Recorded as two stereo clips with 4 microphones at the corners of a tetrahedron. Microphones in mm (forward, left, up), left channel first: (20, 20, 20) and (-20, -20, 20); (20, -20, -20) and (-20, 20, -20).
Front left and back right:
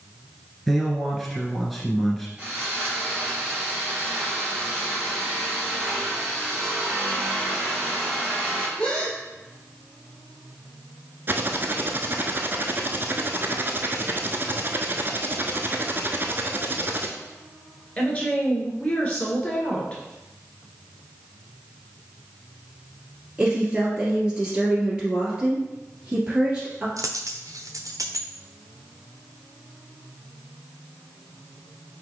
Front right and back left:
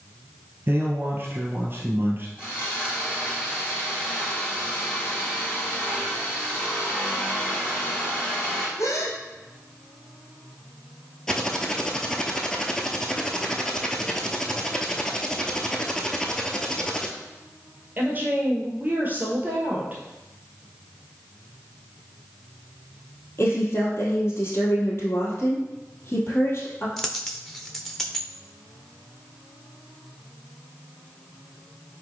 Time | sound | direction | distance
0.7 | a man speaking | 130° left | 1.5 m
2.4 | sawing | 75° right | 2.5 m
8.8 | a gasp | 25° right | 1.3 m
11.3 | typing on a keyboard | 120° right | 0.6 m
18.0 | a woman speaking | 100° left | 1.4 m
23.4 | a woman speaking | 65° right | 1.8 m
27.0 | a dropped coin | 130° right | 0.8 m